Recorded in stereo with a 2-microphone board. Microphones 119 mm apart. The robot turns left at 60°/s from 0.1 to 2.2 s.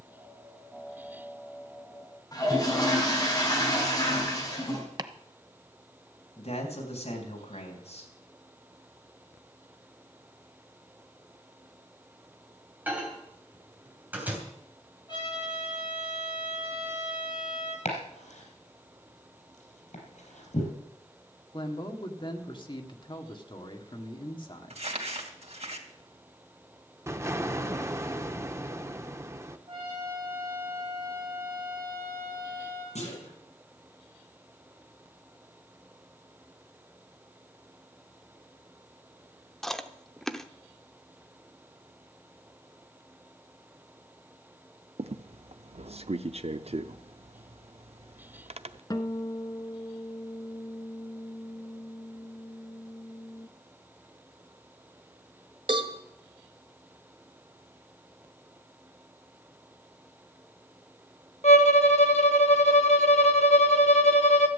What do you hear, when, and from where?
2.3 s a toilet flushing: 30° left (ahead or behind), 5.5 m
5.0 s chopping: 35° right (ahead or behind), 0.9 m
6.4 s a man speaking: 65° left (ahead or behind), 4 m
12.9 s a microwave: 15° right (ahead or behind), 3 m
15.1 s a trumpet: 40° left (ahead or behind), 9.5 m
17.9 s chopping: 85° left, 4 m
21.5 s a man speaking: 40° left (ahead or behind), 1.5 m
24.7 s crumpling: 60° right (ahead or behind), 2 m
27.1 s an explosion: 20° right (ahead or behind), 0.8 m
29.7 s a trumpet: 40° right (ahead or behind), 5.5 m
33.0 s a clunk: 65° left (ahead or behind), 9.5 m
39.6 s chewing: centre (ahead or behind), 0.7 m
45.0 s a squeak: 60° right (ahead or behind), 0.6 m
48.9 s a guitar: 35° left (ahead or behind), 1.0 m
55.7 s a cowbell: 45° right (ahead or behind), 1.5 m
61.4 s a violin: 70° left (ahead or behind), 0.9 m